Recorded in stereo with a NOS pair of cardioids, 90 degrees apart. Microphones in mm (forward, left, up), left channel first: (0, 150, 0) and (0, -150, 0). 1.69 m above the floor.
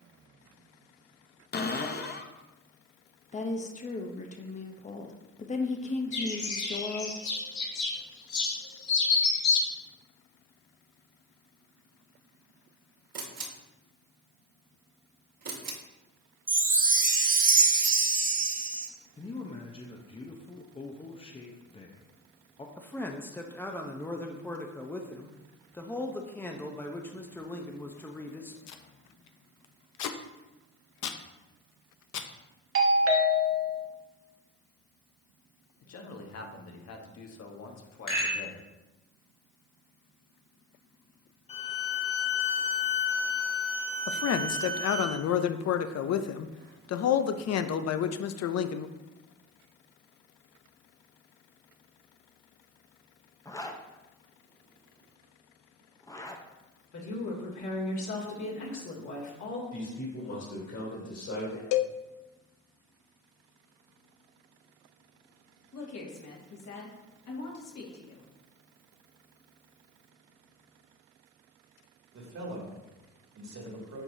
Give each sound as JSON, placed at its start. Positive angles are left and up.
{"t": 1.5, "sound": "a cupboard door", "azimuth_deg": 30, "distance_m": 0.8}
{"t": 3.3, "sound": "a woman speaking", "azimuth_deg": 25, "distance_m": 0.7}
{"t": 6.1, "sound": "a bird", "azimuth_deg": 65, "distance_m": 1.7}
{"t": 13.1, "sound": "a camera shutter", "azimuth_deg": -55, "distance_m": 2.0}
{"t": 16.5, "sound": "a chime", "azimuth_deg": -25, "distance_m": 0.7}
{"t": 19.2, "sound": "a man speaking", "azimuth_deg": 20, "distance_m": 0.8}
{"t": 22.8, "sound": "a man speaking", "azimuth_deg": 5, "distance_m": 0.7}
{"t": 28.7, "sound": "tape being pulled", "azimuth_deg": 60, "distance_m": 0.7}
{"t": 32.8, "sound": "a doorbell", "azimuth_deg": -45, "distance_m": 1.1}
{"t": 35.8, "sound": "a man speaking", "azimuth_deg": 55, "distance_m": 1.3}
{"t": 38.1, "sound": "a rattle", "azimuth_deg": 45, "distance_m": 2.5}
{"t": 41.5, "sound": "a violin", "azimuth_deg": 20, "distance_m": 1.2}
{"t": 44.1, "sound": "a man speaking", "azimuth_deg": 55, "distance_m": 0.6}
{"t": 53.5, "sound": "a zipper", "azimuth_deg": 10, "distance_m": 0.8}
{"t": 56.9, "sound": "a woman speaking", "azimuth_deg": 65, "distance_m": 2.5}
{"t": 59.7, "sound": "a man speaking", "azimuth_deg": 55, "distance_m": 3.5}
{"t": 61.7, "sound": "a cowbell", "azimuth_deg": 65, "distance_m": 0.5}
{"t": 65.7, "sound": "a woman speaking", "azimuth_deg": 60, "distance_m": 2.0}
{"t": 72.1, "sound": "a man speaking", "azimuth_deg": -60, "distance_m": 2.5}